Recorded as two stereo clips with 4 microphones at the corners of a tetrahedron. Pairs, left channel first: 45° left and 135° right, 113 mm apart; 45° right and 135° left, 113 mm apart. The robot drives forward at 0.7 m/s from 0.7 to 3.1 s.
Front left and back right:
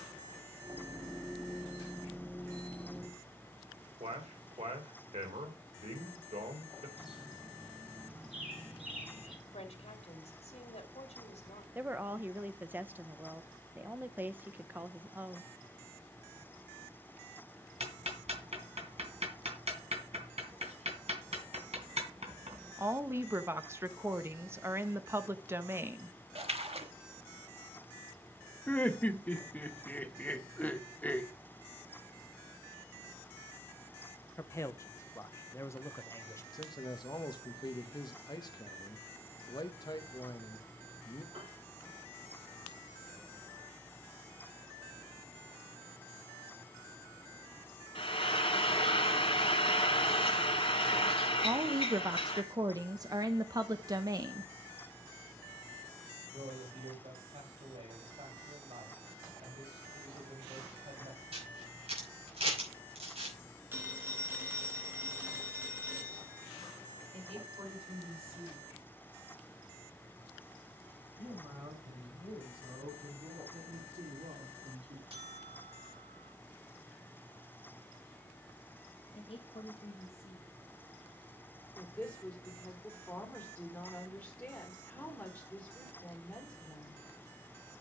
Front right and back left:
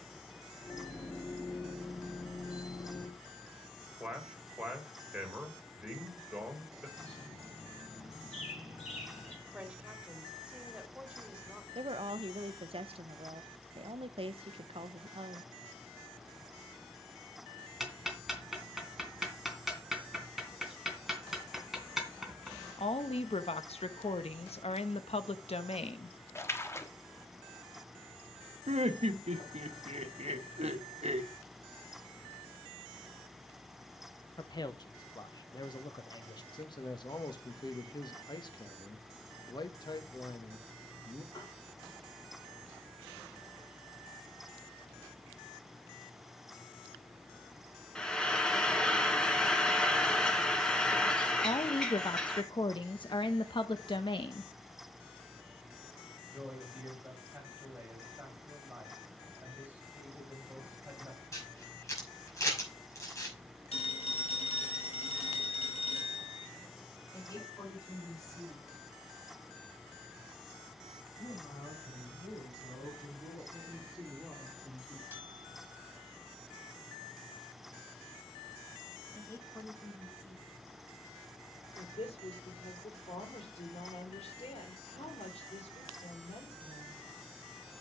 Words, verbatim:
Flash, flash, hammer, ding, dong, different. French captains, seeing that fortune was not... They were all he really possessed in the world, the only place he could call his own. All LibriVox recordings are in the public domain. Her pale cheeks flushed, and there was a look of anguish. Simpson has almost completed his ice cavern. Light tight lining. Neat. All LibriVox recordings are in the public domain. Joy of years that passed away as a factor in life, and this created them both had left them. In eight forty-three B C, meanwhile, in Williamslow, the war opened city wall into. In eight forty-three B C. But this was because the farmers did not understand how much this reform meant to them.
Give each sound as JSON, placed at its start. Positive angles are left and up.
{"t": 4.0, "sound": "a man speaking", "azimuth_deg": -145, "distance_m": 3.5}
{"t": 7.0, "sound": "a bird", "azimuth_deg": -50, "distance_m": 3.0}
{"t": 9.4, "sound": "a woman speaking", "azimuth_deg": 55, "distance_m": 2.5}
{"t": 11.8, "sound": "a woman speaking", "azimuth_deg": 155, "distance_m": 0.7}
{"t": 17.8, "sound": "ticking", "azimuth_deg": -140, "distance_m": 3.0}
{"t": 22.8, "sound": "a woman speaking", "azimuth_deg": -70, "distance_m": 0.8}
{"t": 26.4, "sound": "a splash", "azimuth_deg": -110, "distance_m": 1.3}
{"t": 28.7, "sound": "laughter", "azimuth_deg": 120, "distance_m": 1.1}
{"t": 34.4, "sound": "a man speaking", "azimuth_deg": -10, "distance_m": 0.9}
{"t": 36.5, "sound": "a man speaking", "azimuth_deg": 0, "distance_m": 1.2}
{"t": 41.3, "sound": "a piano", "azimuth_deg": -100, "distance_m": 8.0}
{"t": 48.0, "sound": "frying", "azimuth_deg": 35, "distance_m": 1.6}
{"t": 51.4, "sound": "a woman speaking", "azimuth_deg": -80, "distance_m": 0.7}
{"t": 56.3, "sound": "a man speaking", "azimuth_deg": -150, "distance_m": 4.5}
{"t": 61.3, "sound": "a camera shutter", "azimuth_deg": -110, "distance_m": 5.5}
{"t": 63.7, "sound": "a phone ringing", "azimuth_deg": -65, "distance_m": 3.5}
{"t": 67.1, "sound": "a woman speaking", "azimuth_deg": -105, "distance_m": 4.5}
{"t": 71.2, "sound": "a man speaking", "azimuth_deg": -105, "distance_m": 7.0}
{"t": 73.5, "sound": "a man speaking", "azimuth_deg": -140, "distance_m": 3.0}
{"t": 75.1, "sound": "a buzzer", "azimuth_deg": -155, "distance_m": 5.0}
{"t": 79.1, "sound": "a woman speaking", "azimuth_deg": 20, "distance_m": 1.8}
{"t": 81.8, "sound": "a woman speaking", "azimuth_deg": -30, "distance_m": 3.5}